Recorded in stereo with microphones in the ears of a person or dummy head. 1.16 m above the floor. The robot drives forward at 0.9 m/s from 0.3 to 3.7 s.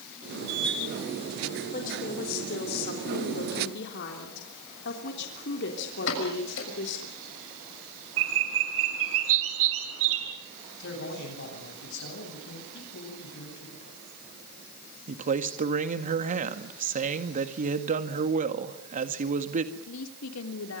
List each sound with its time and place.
1.7 s a woman speaking: 45° left (ahead or behind), 4.5 m; by 7.1 s 65° left (ahead or behind), 3.5 m
6.1 s a pop: 70° left (ahead or behind), 7 m
8.2 s a bird: 75° right (ahead or behind), 5.5 m
10.8 s a man speaking: 65° left (ahead or behind), 9 m
15.1 s a man speaking: 40° right (ahead or behind), 1.8 m
19.8 s a woman speaking: 85° left, 2.5 m